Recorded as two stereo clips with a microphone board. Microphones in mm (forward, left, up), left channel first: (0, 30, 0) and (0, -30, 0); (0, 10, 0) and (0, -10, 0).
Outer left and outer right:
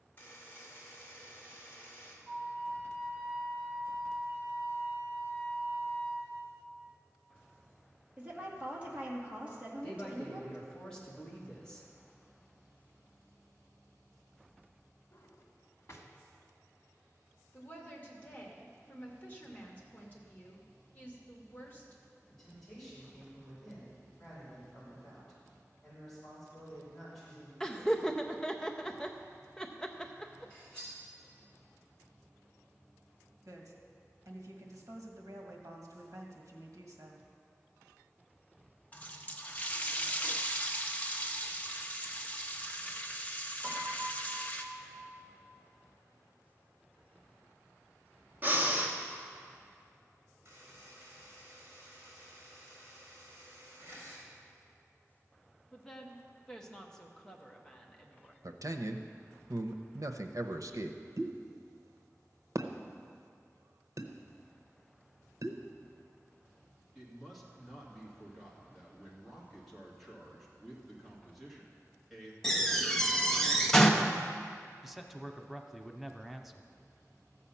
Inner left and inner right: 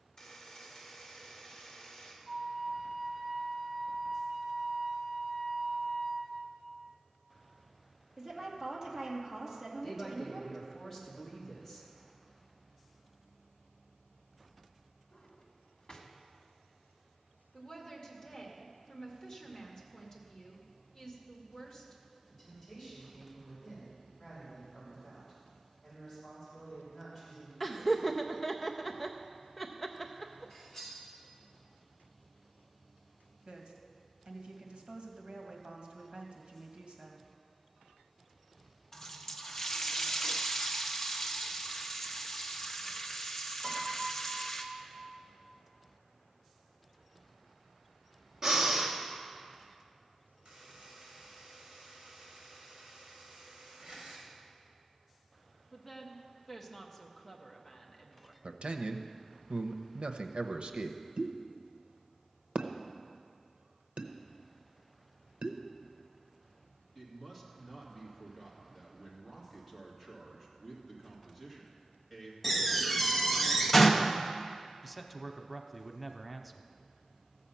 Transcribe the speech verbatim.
Is it my fault if I am called suddenly Day by to day, England? we are forced to believe this. The weather today, from a fisherman's point of view, is the worst. The temptation came from within, rather than from without, and the responsibility of not choosing evil. Good. And if you can dispose of the railway bonds to advantage, you may do so. But then, there's not so clever a man anymore. D'Artagnan, whom nothing ever escaped. It must not be forgotten that when rockets are charged with the composition, a... He set to work abruptly, would never answer.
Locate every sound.
0.2 s a buzzer: 35° left (ahead or behind), 2 m
2.3 s a flute: 5° right (ahead or behind), 3.5 m
8.2 s a woman speaking: 25° right (ahead or behind), 2 m
9.8 s a man speaking: 15° left (ahead or behind), 2.5 m
15.1 s a drawer: 50° left (ahead or behind), 1.6 m
17.5 s a woman speaking: 30° left (ahead or behind), 2 m
22.3 s a man speaking: 5° left (ahead or behind), 5.5 m
27.6 s laughter: 10° left (ahead or behind), 0.5 m
30.5 s cutlery clinking: 20° left (ahead or behind), 5 m
33.5 s a woman speaking: 65° right (ahead or behind), 2 m
38.9 s a running tap: 25° left (ahead or behind), 0.8 m
43.6 s a piano: 10° right (ahead or behind), 2.0 m
48.4 s breathing: 30° right (ahead or behind), 1.4 m
50.5 s a buzzer: 40° right (ahead or behind), 4 m
55.7 s a woman speaking: 10° left (ahead or behind), 1.3 m
58.4 s a man speaking: 70° right (ahead or behind), 0.8 m
61.2 s a pop: 70° right (ahead or behind), 0.8 m
67.0 s a man speaking: centre (ahead or behind), 2.5 m
72.4 s a door slam: 10° left (ahead or behind), 0.8 m
74.8 s a man speaking: centre (ahead or behind), 0.8 m